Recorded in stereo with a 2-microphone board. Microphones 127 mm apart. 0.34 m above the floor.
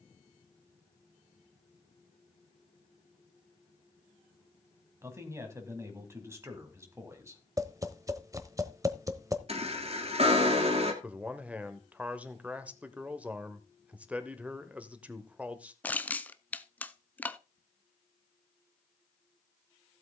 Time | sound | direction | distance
5.0 | a man speaking | 25° right (ahead or behind) | 2 m
7.6 | tapping | 25° right (ahead or behind) | 0.9 m
9.5 | a chime | 50° right (ahead or behind) | 1.9 m
11.0 | a man speaking | 10° right (ahead or behind) | 0.9 m
15.8 | crushing | 10° left (ahead or behind) | 0.5 m